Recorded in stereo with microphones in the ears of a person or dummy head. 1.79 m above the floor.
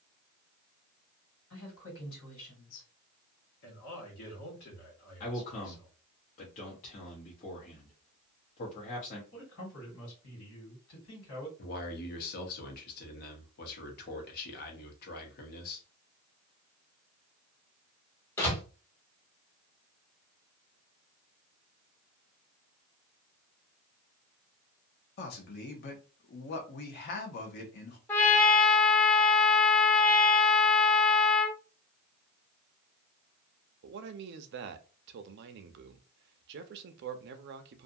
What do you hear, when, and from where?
1.5 s a woman speaking: 75° left (ahead or behind), 1.8 m
3.6 s a man speaking: 60° left (ahead or behind), 1.4 m
5.2 s a man speaking: 40° left (ahead or behind), 0.9 m
9.3 s a man speaking: 80° left, 1.8 m
11.6 s a man speaking: 55° left (ahead or behind), 0.9 m
18.4 s a door slam: 15° left (ahead or behind), 1.2 m
25.2 s a man speaking: 50° left (ahead or behind), 0.8 m
28.1 s a trumpet: 10° left (ahead or behind), 0.8 m
33.8 s a man speaking: 65° right (ahead or behind), 0.5 m